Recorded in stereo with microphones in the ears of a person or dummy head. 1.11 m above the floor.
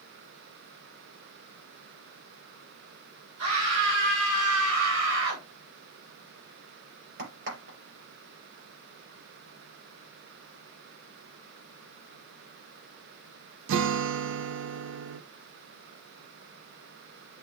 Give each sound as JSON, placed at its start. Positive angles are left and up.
{"t": 3.4, "sound": "a scream", "side_deg": -75, "distance_m": 5.0}
{"t": 7.2, "sound": "a crack", "side_deg": -60, "distance_m": 6.0}
{"t": 13.7, "sound": "a guitar", "side_deg": -60, "distance_m": 0.6}